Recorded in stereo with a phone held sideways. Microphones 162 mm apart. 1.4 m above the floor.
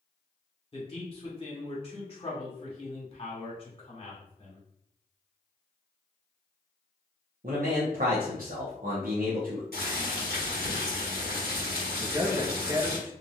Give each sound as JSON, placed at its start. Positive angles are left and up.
{"t": 0.7, "sound": "a man speaking", "side_deg": 35, "distance_m": 1.2}
{"t": 7.4, "sound": "a man speaking", "side_deg": -65, "distance_m": 0.6}
{"t": 9.7, "sound": "boiling", "side_deg": -85, "distance_m": 1.6}
{"t": 12.0, "sound": "a man speaking", "side_deg": -35, "distance_m": 1.5}